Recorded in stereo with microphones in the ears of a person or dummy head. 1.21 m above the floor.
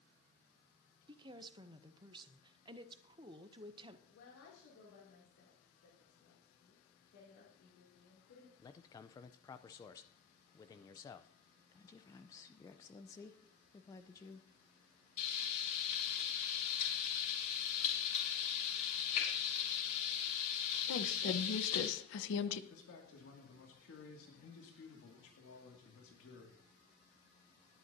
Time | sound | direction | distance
1.1 | a woman speaking | 25° right (ahead or behind) | 0.7 m
4.1 | a woman speaking | 75° left (ahead or behind) | 3 m
8.6 | a man speaking | 15° left (ahead or behind) | 0.6 m
11.7 | a woman speaking | 15° left (ahead or behind) | 0.7 m
15.2 | frying | 50° left (ahead or behind) | 3.5 m
20.9 | a woman speaking | 75° left (ahead or behind) | 1.0 m
22.7 | a man speaking | 65° left (ahead or behind) | 2 m